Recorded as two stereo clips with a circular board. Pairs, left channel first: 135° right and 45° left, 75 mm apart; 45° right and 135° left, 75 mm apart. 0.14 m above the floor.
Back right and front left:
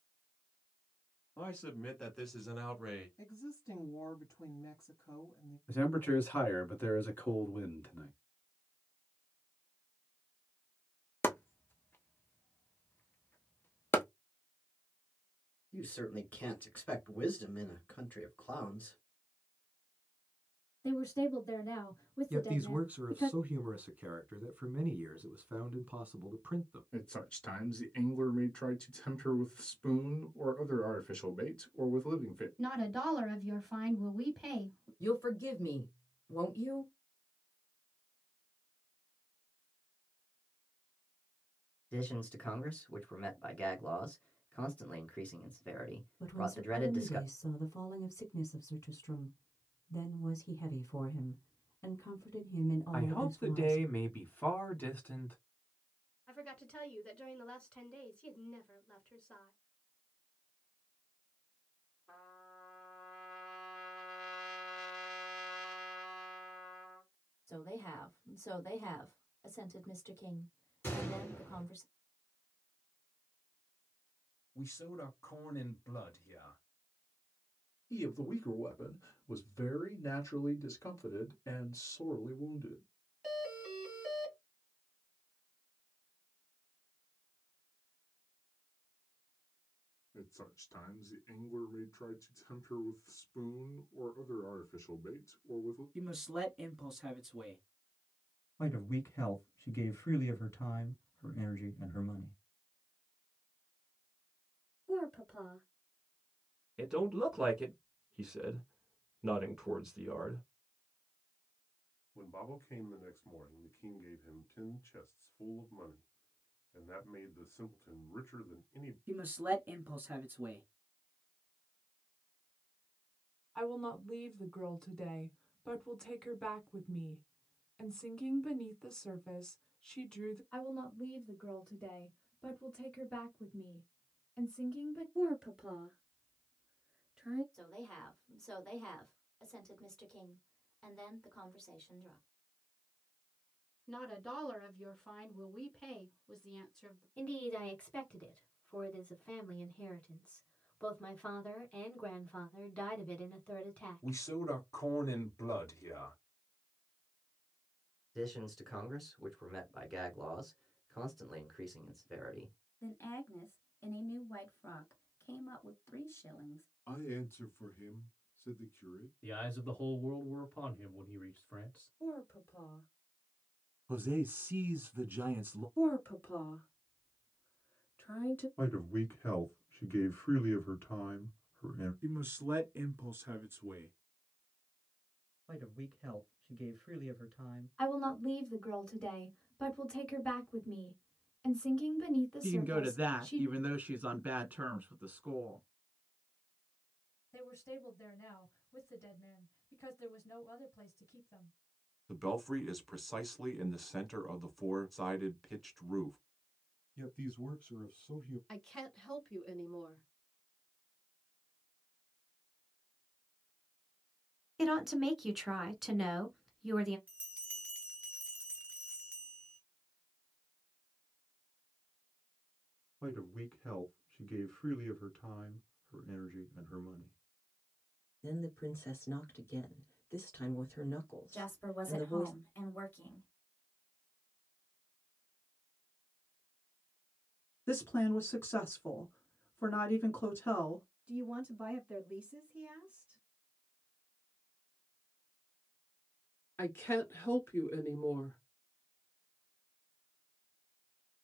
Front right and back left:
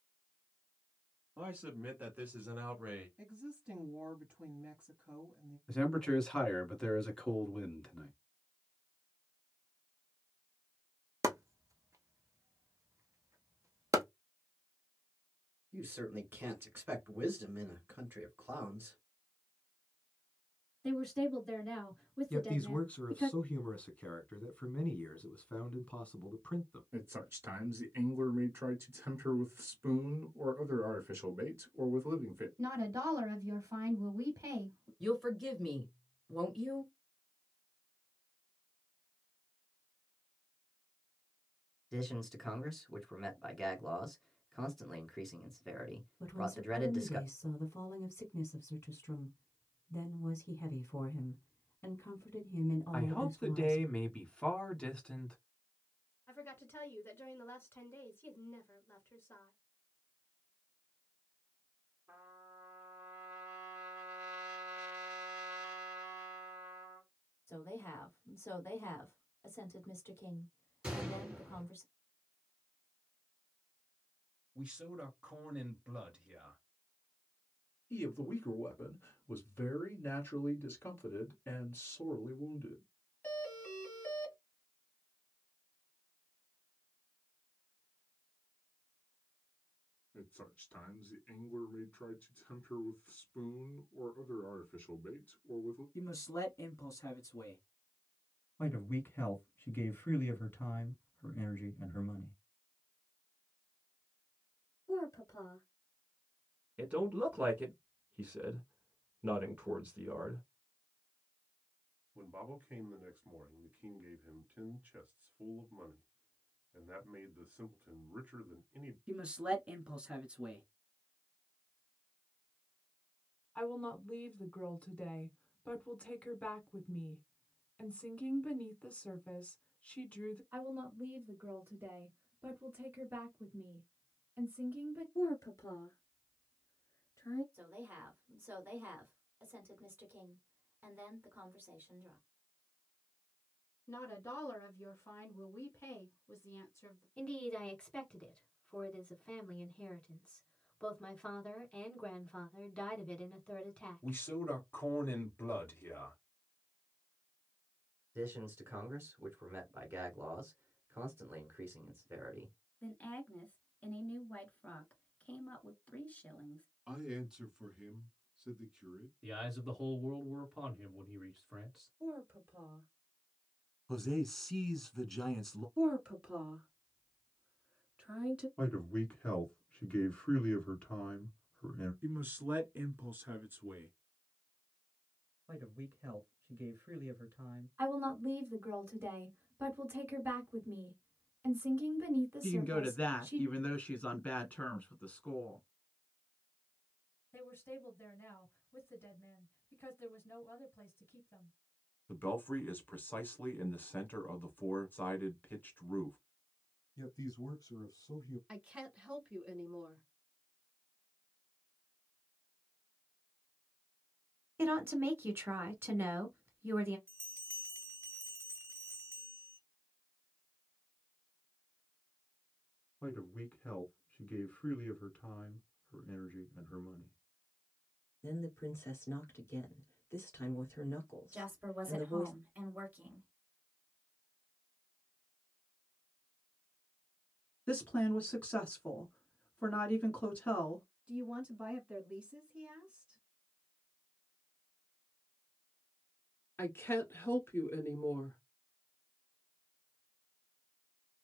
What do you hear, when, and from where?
1.4 s a man speaking: straight behind, 1.5 m; by 3.1 s 105° left, 1.3 m
3.2 s a woman speaking: 160° right, 1.7 m
5.7 s a man speaking: 120° right, 1.6 m
11.2 s chopping: 170° left, 0.8 m
15.7 s a man speaking: 170° left, 2 m
20.8 s a woman speaking: 120° right, 1.8 m
22.3 s a man speaking: straight ahead, 1.1 m
26.9 s a man speaking: 160° left, 1.7 m
32.6 s a woman speaking: 135° left, 1.5 m
35.0 s a woman speaking: 135° right, 2.0 m
41.9 s a man speaking: 130° right, 1.3 m
46.2 s a woman speaking: 100° right, 2 m
52.9 s a man speaking: 110° right, 1.3 m
56.3 s a woman speaking: 70° right, 1.7 m
62.1 s a trumpet: 160° left, 1.8 m
67.5 s a woman speaking: 90° right, 2.0 m
70.8 s a gunshot: 165° right, 1.9 m
74.5 s a man speaking: 155° right, 1.7 m
77.9 s a man speaking: 105° right, 2 m
83.2 s a doorbell: 45° right, 2.0 m
90.1 s a man speaking: 110° right, 2 m
96.0 s a man speaking: 40° right, 1.5 m
98.6 s a man speaking: 95° right, 2.5 m
104.9 s a woman speaking: 55° right, 1.9 m
106.8 s a man speaking: 120° left, 1.1 m
112.2 s a man speaking: 165° right, 1.9 m
119.1 s a man speaking: 75° left, 1.4 m
123.5 s a woman speaking: 75° right, 1.2 m
130.5 s a woman speaking: 160° left, 1.6 m
135.2 s a woman speaking: 35° right, 1.7 m
137.5 s a woman speaking: 155° left, 1.9 m
143.9 s a woman speaking: 55° right, 1.5 m
147.2 s a woman speaking: 95° right, 1.3 m
154.0 s a man speaking: 100° right, 2 m
158.2 s a man speaking: 140° left, 1.6 m
162.8 s a woman speaking: 105° right, 1.4 m
166.9 s a man speaking: 155° right, 1.2 m
169.2 s a man speaking: 145° right, 1.8 m
172.0 s a woman speaking: 175° left, 1.9 m
173.9 s a man speaking: 35° left, 1.2 m
175.8 s a woman speaking: 165° right, 1.6 m
178.6 s a man speaking: 105° right, 1.9 m
182.0 s a man speaking: 90° left, 1.3 m
185.5 s a man speaking: 125° left, 1.6 m
187.8 s a woman speaking: 155° left, 1.9 m
192.4 s a woman speaking: 5° right, 1.3 m
197.3 s a woman speaking: 95° right, 2.5 m
202.1 s a man speaking: 50° right, 1.1 m
207.0 s a man speaking: 60° right, 1.9 m
208.5 s a woman speaking: 165° left, 1.2 m
214.6 s a woman speaking: 130° left, 1.2 m
217.1 s a bell: 105° left, 1.2 m
223.0 s a man speaking: 75° right, 1.1 m
228.2 s a woman speaking: 85° right, 1.9 m
231.3 s a woman speaking: 175° right, 2 m
237.7 s a woman speaking: 105° right, 1.2 m
241.1 s a woman speaking: 85° left, 1.4 m
246.6 s a woman speaking: 90° right, 1.9 m